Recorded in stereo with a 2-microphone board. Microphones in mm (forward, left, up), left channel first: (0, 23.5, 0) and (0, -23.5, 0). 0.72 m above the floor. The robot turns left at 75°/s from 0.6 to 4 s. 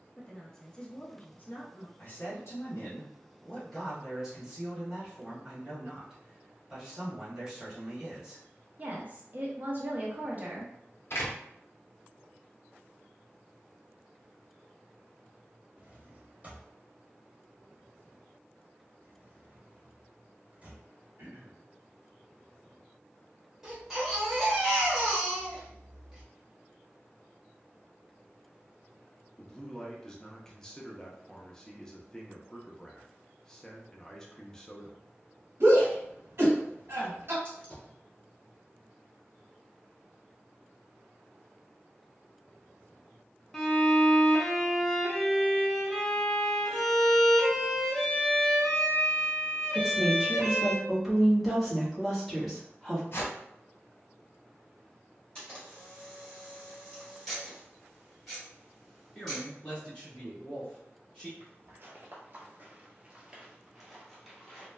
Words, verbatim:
What the nonsense is worldly. It's not real. I said to my men, what god there is concealed in that form, I know not. But someone there certainly is. Yes, it was really a corridor. Does not consider that pharmacy is a thing of bric-a-brac, scent and ice cream soda. Its nature is like opaline dove's neck lustres, hover. Fearing lest it should be a wolf, she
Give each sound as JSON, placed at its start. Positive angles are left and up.
{"t": 0.2, "sound": "a woman speaking", "azimuth_deg": 160, "distance_m": 0.7}
{"t": 2.0, "sound": "a man speaking", "azimuth_deg": 140, "distance_m": 1.4}
{"t": 8.8, "sound": "a woman speaking", "side_deg": -35, "distance_m": 0.6}
{"t": 11.1, "sound": "a door slam", "side_deg": 60, "distance_m": 0.7}
{"t": 15.8, "sound": "a drawer", "side_deg": -30, "distance_m": 0.8}
{"t": 21.2, "sound": "throat clearing", "side_deg": -60, "distance_m": 1.0}
{"t": 23.6, "sound": "a baby crying", "side_deg": -5, "distance_m": 1.4}
{"t": 29.4, "sound": "a man speaking", "side_deg": 15, "distance_m": 0.5}
{"t": 35.6, "sound": "a shout", "side_deg": -60, "distance_m": 1.3}
{"t": 37.4, "sound": "a gunshot", "side_deg": 25, "distance_m": 0.8}
{"t": 43.5, "sound": "a violin", "side_deg": 10, "distance_m": 0.6}
{"t": 49.8, "sound": "a woman speaking", "side_deg": -5, "distance_m": 1.1}
{"t": 53.1, "sound": "a whoosh", "side_deg": 60, "distance_m": 1.1}
{"t": 55.4, "sound": "a camera shutter", "side_deg": 20, "distance_m": 1.7}
{"t": 57.3, "sound": "ticking", "side_deg": 10, "distance_m": 1.9}
{"t": 59.1, "sound": "a man speaking", "side_deg": 25, "distance_m": 1.8}
{"t": 61.4, "sound": "footsteps", "side_deg": -50, "distance_m": 1.1}